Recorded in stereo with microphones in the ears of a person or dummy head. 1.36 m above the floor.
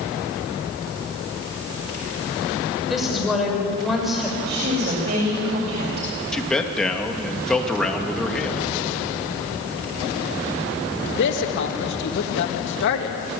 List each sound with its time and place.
2.9 s a woman speaking: centre (ahead or behind), 6 m
4.5 s a woman speaking: 55° right (ahead or behind), 7.5 m
6.3 s a man speaking: 5° left (ahead or behind), 2.5 m
11.1 s a man speaking: 65° left (ahead or behind), 2 m